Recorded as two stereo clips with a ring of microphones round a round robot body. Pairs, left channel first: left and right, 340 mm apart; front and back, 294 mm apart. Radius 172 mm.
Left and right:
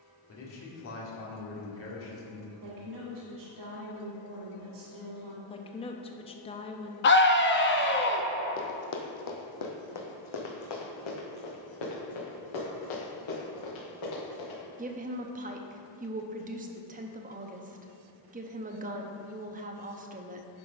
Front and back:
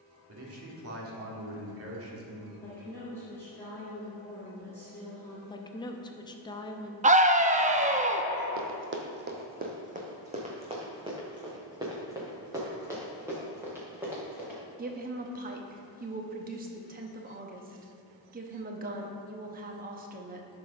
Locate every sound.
0.3 s a man speaking: 140° left, 1.8 m
2.6 s a woman speaking: 80° right, 1.7 m
5.5 s a woman speaking: 50° left, 0.6 m
7.0 s a scream: 125° left, 0.6 m
8.6 s running footsteps: 140° left, 1.2 m; by 14.6 s 95° left, 4.5 m
14.8 s a woman speaking: 140° right, 0.7 m